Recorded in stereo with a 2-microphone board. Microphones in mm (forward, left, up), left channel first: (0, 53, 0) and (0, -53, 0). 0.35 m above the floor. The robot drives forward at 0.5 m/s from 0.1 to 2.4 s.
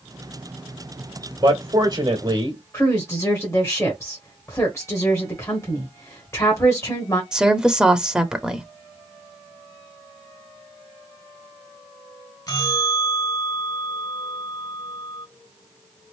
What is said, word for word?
But fortunately, crews deserted their ships, clerks deserted the company, trappers turned mi- Serve the sauce separately.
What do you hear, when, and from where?
1.4 s a man speaking: 35° right (ahead or behind), 1.6 m; by 2.6 s 40° right (ahead or behind), 1.5 m
2.7 s a woman speaking: 25° left (ahead or behind), 1.3 m
7.3 s a woman speaking: 10° right (ahead or behind), 0.9 m
12.5 s a bell: 35° left (ahead or behind), 2.5 m